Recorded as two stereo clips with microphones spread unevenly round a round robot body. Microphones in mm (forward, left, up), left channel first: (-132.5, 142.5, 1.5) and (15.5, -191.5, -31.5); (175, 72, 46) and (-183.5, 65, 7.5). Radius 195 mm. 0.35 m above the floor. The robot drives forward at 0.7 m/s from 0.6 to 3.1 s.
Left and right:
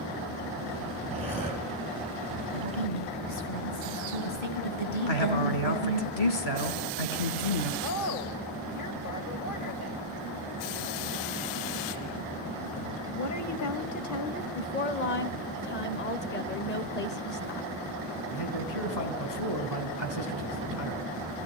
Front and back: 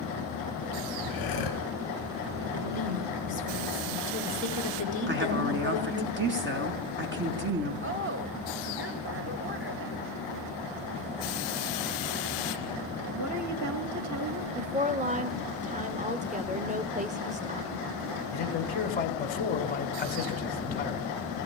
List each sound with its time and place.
1.1 s breathing: 25° left, 5.5 m; by 1.6 s 30° left, 5 m
2.5 s a woman speaking: 65° left, 6 m; by 6.1 s 70° left, 6 m
5.1 s a woman speaking: 125° left, 4 m
7.8 s a woman speaking: 140° left, 1.6 m
13.1 s a woman speaking: 155° left, 1.4 m
14.6 s a woman speaking: 150° left, 1.1 m
18.3 s a man speaking: 70° left, 3.5 m